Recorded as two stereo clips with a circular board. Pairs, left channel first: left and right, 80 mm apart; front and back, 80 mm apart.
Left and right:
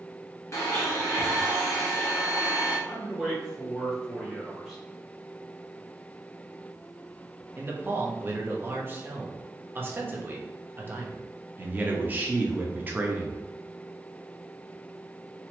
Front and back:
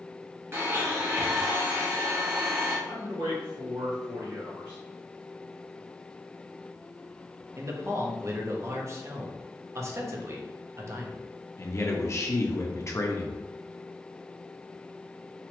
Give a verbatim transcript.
I'm going to wait for forty-eight hours. In the palm glittered a large stone, ostensibly a diamond. And yet it was she who had betrayed him.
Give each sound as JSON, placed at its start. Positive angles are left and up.
{"t": 0.5, "sound": "a blender", "azimuth_deg": 130, "distance_m": 0.9}
{"t": 2.9, "sound": "a man speaking", "azimuth_deg": -175, "distance_m": 1.6}
{"t": 7.6, "sound": "a man speaking", "azimuth_deg": -140, "distance_m": 0.7}
{"t": 11.6, "sound": "a man speaking", "azimuth_deg": -35, "distance_m": 0.6}